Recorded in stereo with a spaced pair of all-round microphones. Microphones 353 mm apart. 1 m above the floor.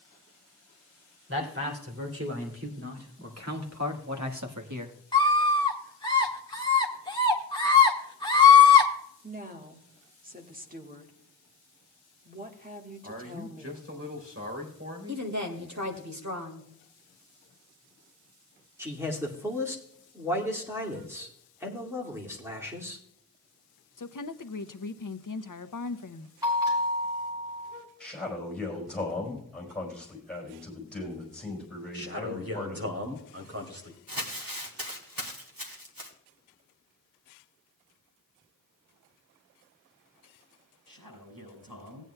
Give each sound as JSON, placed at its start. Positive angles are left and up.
{"t": 1.3, "sound": "a man speaking", "side_deg": -35, "distance_m": 3.5}
{"t": 5.1, "sound": "a scream", "side_deg": 15, "distance_m": 1.7}
{"t": 9.2, "sound": "a woman speaking", "side_deg": -25, "distance_m": 1.3}
{"t": 13.0, "sound": "a man speaking", "side_deg": -40, "distance_m": 3.5}
{"t": 15.1, "sound": "a woman speaking", "side_deg": -50, "distance_m": 1.5}
{"t": 18.8, "sound": "a man speaking", "side_deg": -5, "distance_m": 2.0}
{"t": 24.0, "sound": "a woman speaking", "side_deg": 60, "distance_m": 0.6}
{"t": 26.4, "sound": "a bell", "side_deg": -10, "distance_m": 2.5}
{"t": 28.0, "sound": "a man speaking", "side_deg": 5, "distance_m": 5.0}
{"t": 31.9, "sound": "a man speaking", "side_deg": -40, "distance_m": 1.9}
{"t": 34.1, "sound": "crumpling", "side_deg": -70, "distance_m": 1.7}
{"t": 40.9, "sound": "a man speaking", "side_deg": -80, "distance_m": 5.5}